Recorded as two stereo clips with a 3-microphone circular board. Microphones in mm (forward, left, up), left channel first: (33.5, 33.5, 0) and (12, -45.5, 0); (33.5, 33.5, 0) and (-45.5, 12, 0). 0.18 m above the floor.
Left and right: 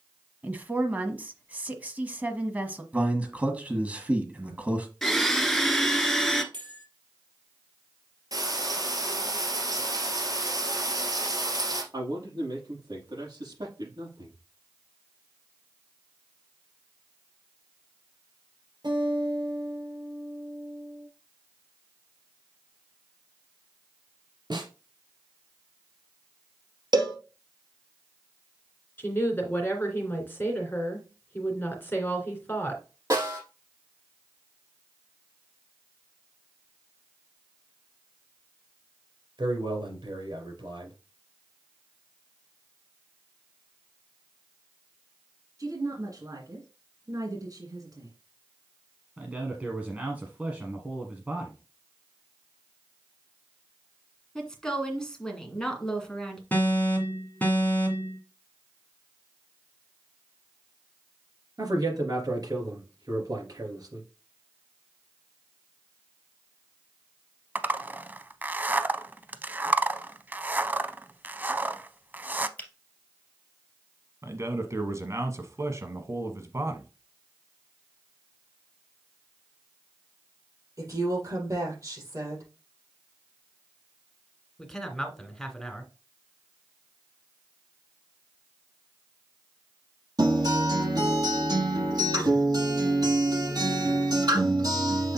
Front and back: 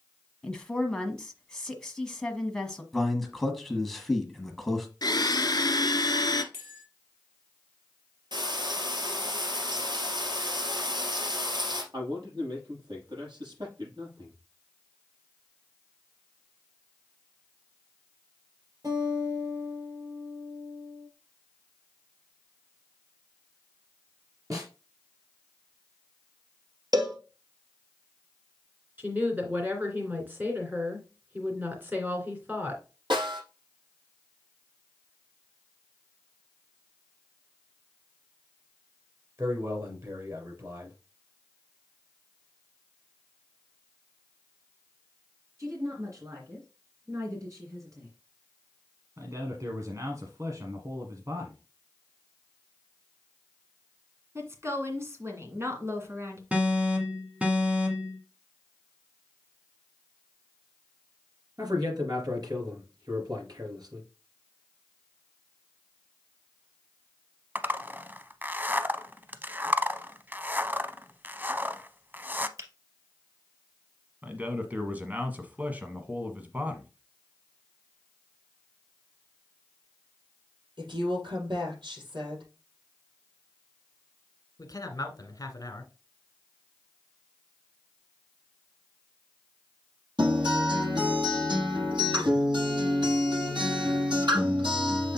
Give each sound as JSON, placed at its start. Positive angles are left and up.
{"t": 0.4, "sound": "a woman speaking", "azimuth_deg": -55, "distance_m": 1.1}
{"t": 2.9, "sound": "a man speaking", "azimuth_deg": -65, "distance_m": 1.4}
{"t": 5.0, "sound": "a blender", "azimuth_deg": -10, "distance_m": 1.1}
{"t": 6.5, "sound": "a bell", "azimuth_deg": -110, "distance_m": 2.0}
{"t": 8.3, "sound": "frying", "azimuth_deg": -145, "distance_m": 2.5}
{"t": 11.9, "sound": "a man speaking", "azimuth_deg": -140, "distance_m": 6.0}
{"t": 18.8, "sound": "a guitar", "azimuth_deg": -130, "distance_m": 5.5}
{"t": 24.5, "sound": "a snare drum", "azimuth_deg": -125, "distance_m": 3.0}
{"t": 26.9, "sound": "a cowbell", "azimuth_deg": -130, "distance_m": 2.0}
{"t": 29.0, "sound": "a woman speaking", "azimuth_deg": 135, "distance_m": 3.0}
{"t": 33.1, "sound": "a snare drum", "azimuth_deg": -150, "distance_m": 4.5}
{"t": 39.4, "sound": "a man speaking", "azimuth_deg": -120, "distance_m": 3.5}
{"t": 45.6, "sound": "a woman speaking", "azimuth_deg": -135, "distance_m": 2.0}
{"t": 49.2, "sound": "a man speaking", "azimuth_deg": -170, "distance_m": 1.3}
{"t": 54.4, "sound": "a woman speaking", "azimuth_deg": 155, "distance_m": 2.0}
{"t": 56.5, "sound": "an alarm", "azimuth_deg": 130, "distance_m": 1.8}
{"t": 61.6, "sound": "a man speaking", "azimuth_deg": -140, "distance_m": 3.5}
{"t": 67.5, "sound": "a zipper", "azimuth_deg": -135, "distance_m": 0.5}
{"t": 72.6, "sound": "a finger snap", "azimuth_deg": 145, "distance_m": 2.5}
{"t": 74.2, "sound": "a man speaking", "azimuth_deg": -110, "distance_m": 1.2}
{"t": 80.8, "sound": "a woman speaking", "azimuth_deg": -155, "distance_m": 5.0}
{"t": 84.6, "sound": "a man speaking", "azimuth_deg": -10, "distance_m": 1.6}
{"t": 90.2, "sound": "a guitar", "azimuth_deg": -140, "distance_m": 6.0}